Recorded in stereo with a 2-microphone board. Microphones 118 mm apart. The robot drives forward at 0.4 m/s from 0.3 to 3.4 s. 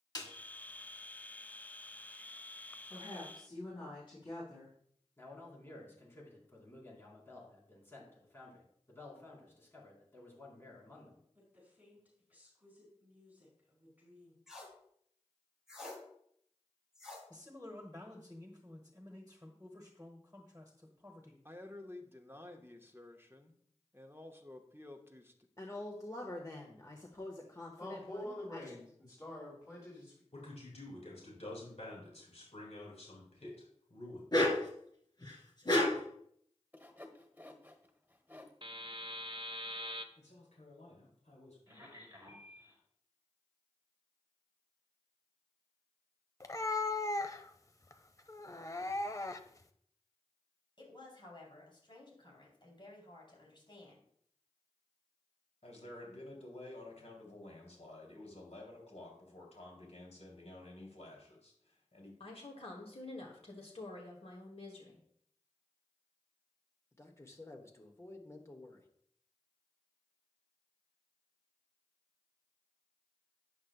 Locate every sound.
0.1 s a snare drum: 35° left (ahead or behind), 1.6 m
2.9 s a woman speaking: 45° left (ahead or behind), 5.5 m
5.2 s a man speaking: 20° left (ahead or behind), 3.5 m
11.3 s a woman speaking: 15° right (ahead or behind), 4.5 m
14.5 s tape being pulled: 5° right (ahead or behind), 5.5 m
17.3 s a man speaking: 15° right (ahead or behind), 1.3 m
21.4 s a man speaking: 20° right (ahead or behind), 0.9 m
25.6 s a woman speaking: 30° left (ahead or behind), 1.1 m
27.8 s a man speaking: 30° left (ahead or behind), 3 m
30.3 s a man speaking: 70° left (ahead or behind), 3 m
34.3 s a dog barking: 35° left (ahead or behind), 2 m
36.7 s sawing: 15° right (ahead or behind), 1.3 m
38.6 s a buzzer: 45° right (ahead or behind), 0.6 m
40.1 s a man speaking: 80° left, 5 m
41.7 s a man speaking: 20° right (ahead or behind), 5.5 m
46.4 s a cat meowing: 30° left (ahead or behind), 0.6 m
50.8 s a woman speaking: 45° left (ahead or behind), 4 m
55.6 s a man speaking: 65° left (ahead or behind), 3.5 m
62.2 s a woman speaking: 55° left (ahead or behind), 1.6 m
66.9 s a man speaking: 25° left (ahead or behind), 1.2 m